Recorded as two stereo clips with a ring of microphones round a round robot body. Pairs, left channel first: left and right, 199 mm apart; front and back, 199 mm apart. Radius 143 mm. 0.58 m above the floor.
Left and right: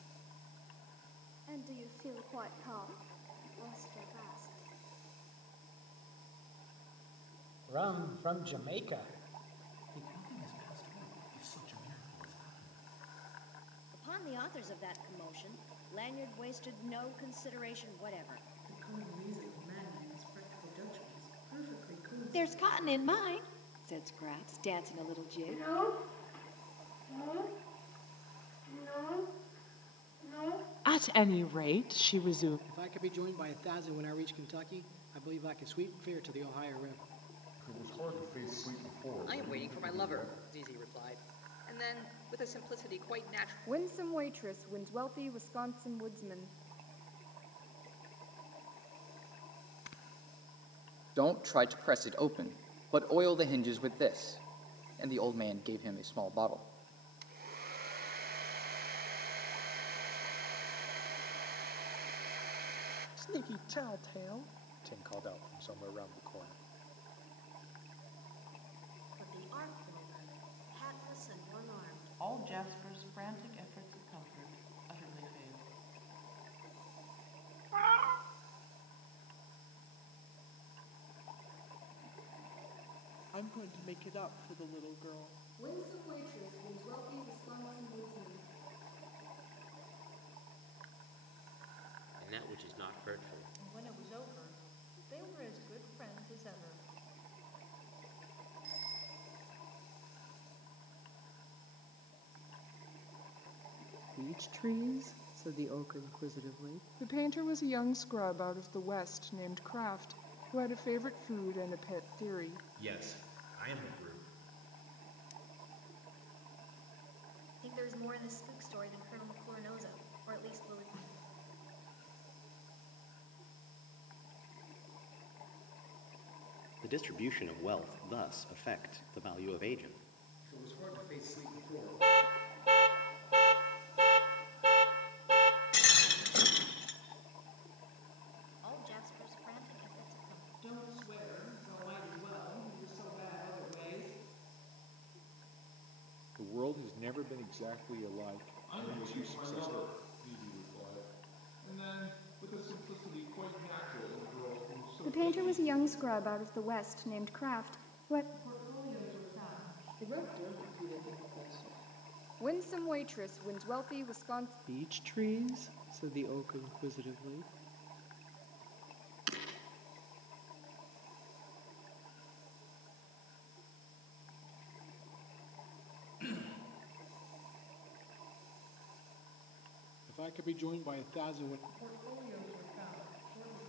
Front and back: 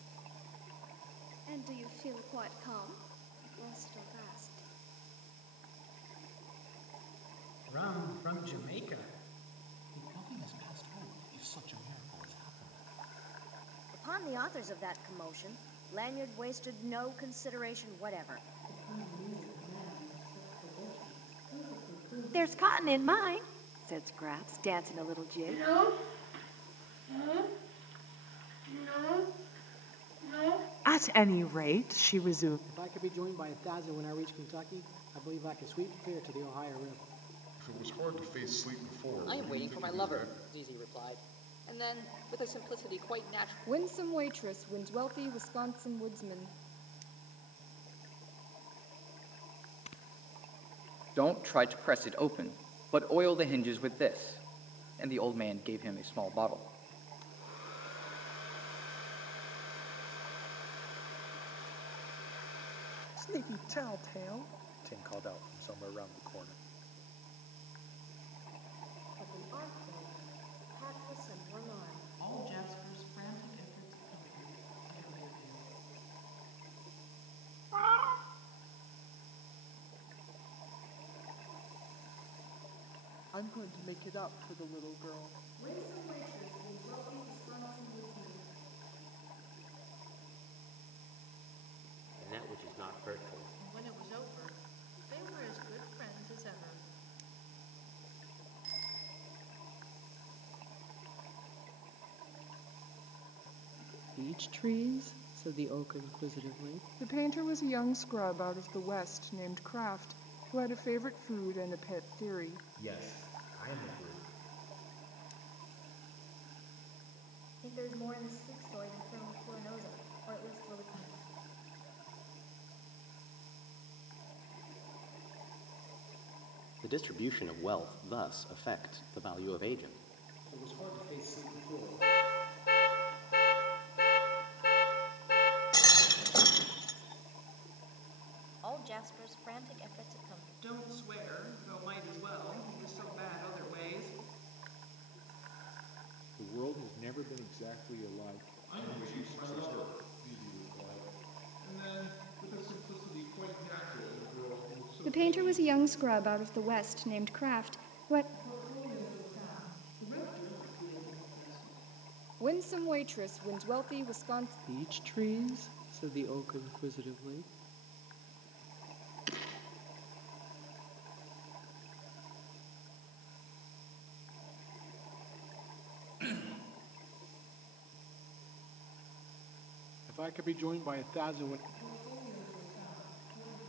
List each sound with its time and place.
1.5 s a woman speaking: 165° right, 1.4 m
7.7 s a man speaking: 25° right, 3 m
10.1 s a man speaking: 120° left, 4 m
13.9 s a woman speaking: 110° left, 1.0 m
18.7 s a woman speaking: 70° right, 9.5 m
22.3 s a woman speaking: 110° left, 1.0 m
25.5 s a child speaking: 170° left, 0.9 m
30.9 s a woman speaking: 60° left, 0.6 m
32.7 s a man speaking: 105° right, 1.0 m
37.6 s a man speaking: 170° left, 3.5 m
39.3 s a man speaking: 65° left, 1.8 m
43.7 s a woman speaking: 160° right, 0.7 m
49.9 s snoring: 60° left, 1.6 m
51.2 s a man speaking: 115° right, 0.7 m
57.2 s a hair dryer: 50° right, 1.4 m
63.2 s a man speaking: 55° left, 0.9 m
69.2 s a woman speaking: 105° right, 2.5 m
72.2 s a woman speaking: 10° right, 4.5 m
77.7 s a cat meowing: 120° right, 0.6 m
83.3 s a woman speaking: 55° left, 1.4 m
85.6 s a woman speaking: 20° left, 7.5 m
92.2 s a man speaking: 100° right, 1.8 m
93.6 s a woman speaking: straight behind, 3 m
98.6 s a bicycle bell: 145° right, 5.5 m
104.2 s a woman speaking: 150° right, 0.6 m
107.0 s a woman speaking: 50° left, 0.6 m
112.8 s a man speaking: 75° right, 3 m
117.6 s a woman speaking: 80° right, 2.5 m
120.9 s a snare drum: 10° left, 8 m
126.8 s a man speaking: 60° left, 1.6 m
130.4 s a man speaking: 60° left, 9.5 m
132.0 s an alarm: 40° right, 2.5 m
135.7 s a rattle: 70° left, 2.5 m
138.6 s a woman speaking: 90° left, 3 m
140.6 s a woman speaking: 160° left, 5.5 m
146.4 s a man speaking: 45° right, 0.9 m
148.7 s a man speaking: 35° left, 5.5 m
155.1 s a woman speaking: 160° left, 0.8 m
158.3 s a woman speaking: 120° right, 6 m
160.0 s a woman speaking: 20° right, 9.5 m
162.4 s a woman speaking: 175° left, 0.7 m
164.7 s a woman speaking: 130° right, 0.7 m
169.3 s breaking glass: 115° right, 4.5 m
176.2 s throat clearing: 145° left, 4 m
180.1 s a man speaking: 105° left, 1.1 m
181.7 s a woman speaking: 60° right, 4 m